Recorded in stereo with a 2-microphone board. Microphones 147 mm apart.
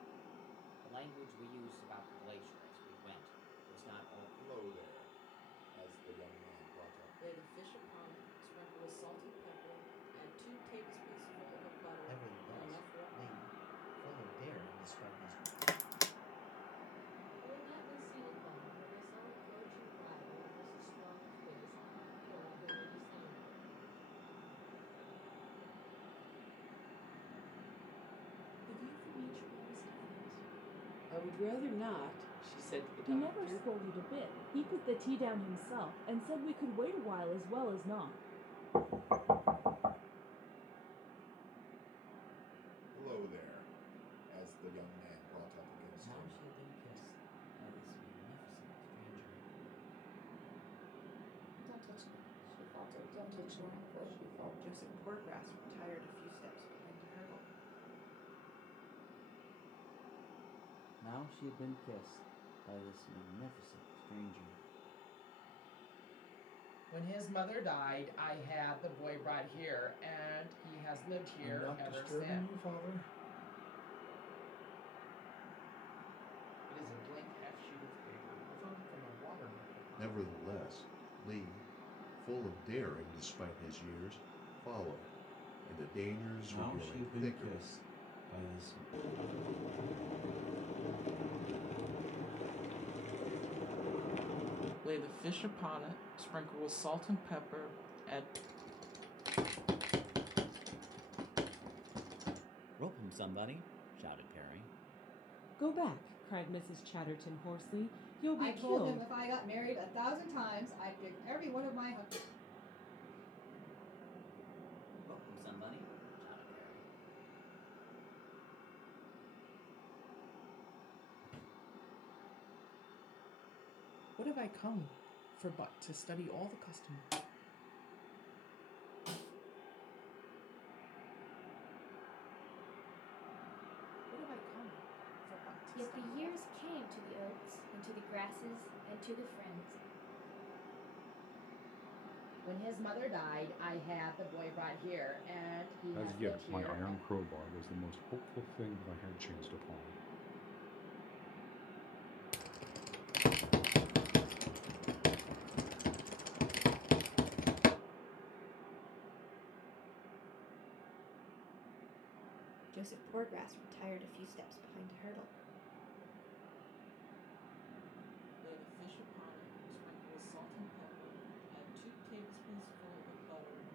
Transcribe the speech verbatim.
The language we used about the glacier as we went was not all... Hello there, as the young man brought up. Lay the fish upon it, sprinkle with salted pepper, add two tablespoons of butter, and enough water. Full of dare in describing his... When that was sealed down, when I saw approaching rival, it was a strong face, or I believe his name. The view from each room is different. I would rather not, she said to the doctor. He never scolded a bit. He put the tea down himself, and said we could wait a while as well as not. Hello there. As the young man brought up against him. How she had been kissed by this magnificent stranger. Don't touch me, she faltered. Don't touch my ankle, she faltered. Joseph Poorgrass retired a few steps behind the hurdle. Now she had been kissed by this magnificent stranger. When his mother died, I had the boy brought here, and he has lived here ever since. I'm not disturbing you, Father. It is a blank half-sheet of paper withdrawn from a watermark. Nevertheless, Lee, full of daring despite his years, followed, and the dangers were growing thicker. By this. Lay the fish upon it, sprinkle with salt and pepper, add... Rope him, somebody, shouted Perry. Go back, cried Missus Chatterton hoarsely. You'll be I killed. I told him if I got married a thousand times, I'd pick every one of my husbands. Rope him, somebody, shouted Perry. What have I come for but to study all the customs? Yet the years came to the oaks, and to the grasses, and to the friends. When his mother died, I had the boy brought here, and he As yet, my here. iron crowbar was the most hopeful thing that I had chanced upon. Joseph Poorgrass retired a few steps behind a hurdle. Lay the fish upon it, sprinkle with salt and pepper, add two tablespoons full of butter.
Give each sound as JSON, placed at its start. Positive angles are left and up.
{"t": 0.8, "sound": "a man speaking", "side_deg": -45, "distance_m": 1.9}
{"t": 4.4, "sound": "a man speaking", "side_deg": -60, "distance_m": 4.0}
{"t": 7.2, "sound": "a woman speaking", "side_deg": 45, "distance_m": 2.0}
{"t": 12.1, "sound": "a man speaking", "side_deg": 75, "distance_m": 1.8}
{"t": 15.4, "sound": "crushing", "side_deg": 25, "distance_m": 0.6}
{"t": 17.4, "sound": "a woman speaking", "side_deg": -65, "distance_m": 2.5}
{"t": 22.7, "sound": "a piano", "side_deg": -65, "distance_m": 0.7}
{"t": 28.7, "sound": "a woman speaking", "side_deg": -75, "distance_m": 4.0}
{"t": 31.1, "sound": "a woman speaking", "side_deg": 0, "distance_m": 2.0}
{"t": 33.1, "sound": "a woman speaking", "side_deg": -40, "distance_m": 0.6}
{"t": 38.7, "sound": "knocking", "side_deg": -45, "distance_m": 0.8}
{"t": 42.9, "sound": "a man speaking", "side_deg": -80, "distance_m": 2.0}
{"t": 46.0, "sound": "a man speaking", "side_deg": -50, "distance_m": 4.5}
{"t": 51.7, "sound": "a woman speaking", "side_deg": -60, "distance_m": 3.0}
{"t": 53.1, "sound": "a woman speaking", "side_deg": -75, "distance_m": 3.0}
{"t": 54.6, "sound": "a woman speaking", "side_deg": -15, "distance_m": 2.5}
{"t": 61.0, "sound": "a man speaking", "side_deg": 35, "distance_m": 0.9}
{"t": 66.9, "sound": "a woman speaking", "side_deg": 80, "distance_m": 1.8}
{"t": 71.4, "sound": "a man speaking", "side_deg": 35, "distance_m": 1.8}
{"t": 76.7, "sound": "a man speaking", "side_deg": -35, "distance_m": 3.0}
{"t": 80.0, "sound": "a man speaking", "side_deg": 0, "distance_m": 1.5}
{"t": 86.5, "sound": "a man speaking", "side_deg": -60, "distance_m": 4.5}
{"t": 88.9, "sound": "boiling", "side_deg": 50, "distance_m": 0.8}
{"t": 94.8, "sound": "a woman speaking", "side_deg": -10, "distance_m": 1.2}
{"t": 98.3, "sound": "a rattle", "side_deg": -25, "distance_m": 1.0}
{"t": 102.8, "sound": "a man speaking", "side_deg": -60, "distance_m": 0.5}
{"t": 105.6, "sound": "a woman speaking", "side_deg": 30, "distance_m": 0.6}
{"t": 108.4, "sound": "a woman speaking", "side_deg": -60, "distance_m": 3.5}
{"t": 112.1, "sound": "dishes clattering", "side_deg": 35, "distance_m": 2.5}
{"t": 115.1, "sound": "a man speaking", "side_deg": -55, "distance_m": 3.0}
{"t": 121.2, "sound": "a drawer", "side_deg": -10, "distance_m": 1.8}
{"t": 124.2, "sound": "a woman speaking", "side_deg": 75, "distance_m": 0.9}
{"t": 127.1, "sound": "a thud", "side_deg": 0, "distance_m": 0.9}
{"t": 129.1, "sound": "a snare drum", "side_deg": -55, "distance_m": 4.5}
{"t": 134.1, "sound": "a woman speaking", "side_deg": 5, "distance_m": 2.0}
{"t": 135.8, "sound": "a woman speaking", "side_deg": -70, "distance_m": 2.5}
{"t": 142.4, "sound": "a woman speaking", "side_deg": -70, "distance_m": 1.0}
{"t": 145.9, "sound": "a man speaking", "side_deg": 10, "distance_m": 0.8}
{"t": 152.3, "sound": "a rattle", "side_deg": 70, "distance_m": 0.6}
{"t": 162.7, "sound": "a woman speaking", "side_deg": -55, "distance_m": 1.8}
{"t": 168.4, "sound": "a woman speaking", "side_deg": -45, "distance_m": 1.7}